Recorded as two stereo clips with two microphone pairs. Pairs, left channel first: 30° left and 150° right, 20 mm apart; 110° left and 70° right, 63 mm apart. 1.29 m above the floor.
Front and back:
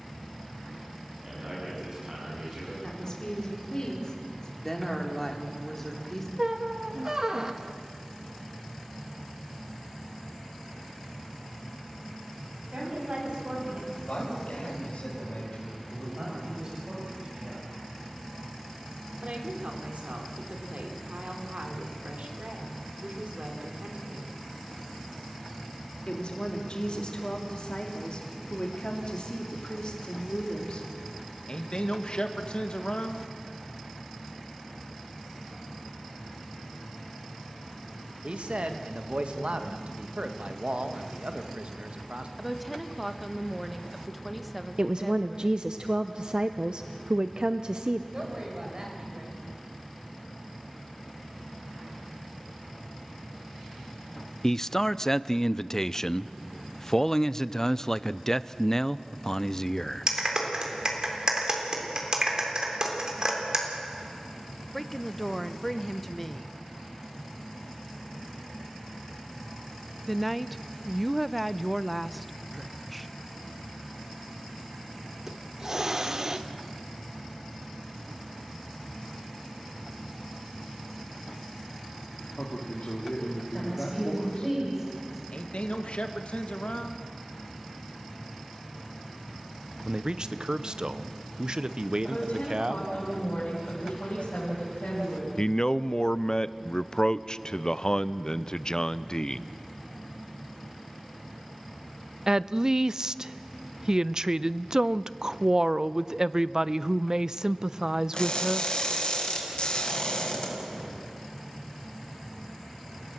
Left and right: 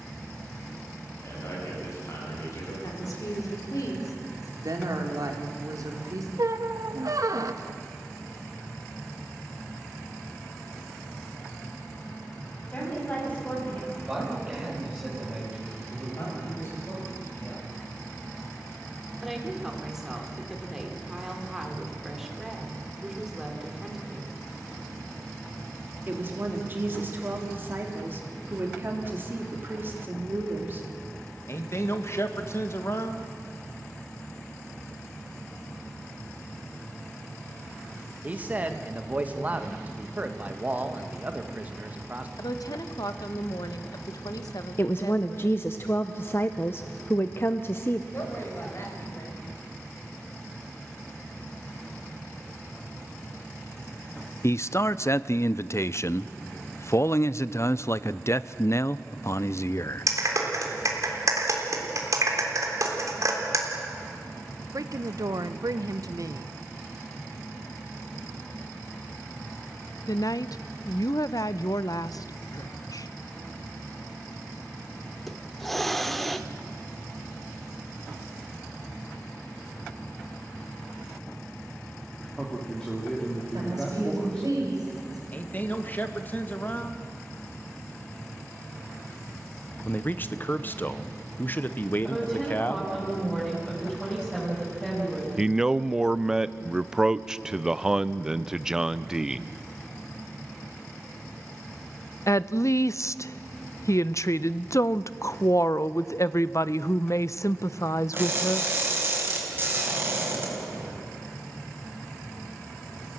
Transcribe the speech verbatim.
At the speed as you please. Then our Latin wizard please. Everybody like the scorpion. Fine, go ahead. You said that I do it fine. You just scorpion. Yeah. But I did help myself to the plate piled high with fresh bread, which was left in front of me. It was one of Jesus' twelve disciples who had come to see the priests and rulers. Ain't they no shepherdsons around? He said, in a voice loud enough to be heard by Wall and the other prisoners across. About ten o'clock on the morning of the twenty-seventh. It was one of Jesus' twelve disciples who had come to see. Don't worry about that. He starts at the invitation, falling as it does like a death knell upon his ear. Break in the door and bring him to me. Tonight, you have had your last stretch. Ain't they no shepherdsons around? When they reach the curbstone, who should it be waiting at the cab? On the morning of the twenty-seventh of February. He no more met reproach to the Hun than to John Dean. At least, he entreated, don't quarrel with everybody who may sympathize with her.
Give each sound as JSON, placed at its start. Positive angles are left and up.
{"t": 1.2, "sound": "a man speaking", "azimuth_deg": 150, "distance_m": 9.0}
{"t": 2.8, "sound": "a woman speaking", "azimuth_deg": 90, "distance_m": 5.0}
{"t": 4.6, "sound": "a woman speaking", "azimuth_deg": -50, "distance_m": 4.0}
{"t": 6.4, "sound": "a squeak", "azimuth_deg": -90, "distance_m": 1.1}
{"t": 12.7, "sound": "a woman speaking", "azimuth_deg": 175, "distance_m": 8.0}
{"t": 14.1, "sound": "a man speaking", "azimuth_deg": 0, "distance_m": 6.0}
{"t": 16.1, "sound": "a man speaking", "azimuth_deg": 160, "distance_m": 8.5}
{"t": 19.2, "sound": "a woman speaking", "azimuth_deg": -150, "distance_m": 3.5}
{"t": 26.1, "sound": "a woman speaking", "azimuth_deg": -15, "distance_m": 3.0}
{"t": 31.5, "sound": "a man speaking", "azimuth_deg": 70, "distance_m": 1.8}
{"t": 38.2, "sound": "a man speaking", "azimuth_deg": -130, "distance_m": 1.7}
{"t": 42.4, "sound": "a woman speaking", "azimuth_deg": 120, "distance_m": 1.4}
{"t": 44.8, "sound": "a woman speaking", "azimuth_deg": 160, "distance_m": 0.7}
{"t": 48.1, "sound": "a woman speaking", "azimuth_deg": 155, "distance_m": 6.0}
{"t": 54.4, "sound": "a man speaking", "azimuth_deg": 90, "distance_m": 0.5}
{"t": 60.1, "sound": "a clap", "azimuth_deg": -95, "distance_m": 3.5}
{"t": 64.7, "sound": "a woman speaking", "azimuth_deg": -50, "distance_m": 1.0}
{"t": 70.1, "sound": "a woman speaking", "azimuth_deg": 120, "distance_m": 0.5}
{"t": 75.3, "sound": "a hiss", "azimuth_deg": -160, "distance_m": 1.0}
{"t": 82.2, "sound": "a man speaking", "azimuth_deg": 30, "distance_m": 3.0}
{"t": 83.5, "sound": "a woman speaking", "azimuth_deg": -75, "distance_m": 6.5}
{"t": 85.3, "sound": "a man speaking", "azimuth_deg": 50, "distance_m": 1.7}
{"t": 89.8, "sound": "a man speaking", "azimuth_deg": 165, "distance_m": 0.9}
{"t": 92.0, "sound": "a woman speaking", "azimuth_deg": 25, "distance_m": 6.5}
{"t": 95.4, "sound": "a man speaking", "azimuth_deg": 5, "distance_m": 0.5}
{"t": 102.3, "sound": "a woman speaking", "azimuth_deg": 150, "distance_m": 0.5}
{"t": 108.1, "sound": "crushing", "azimuth_deg": -15, "distance_m": 5.0}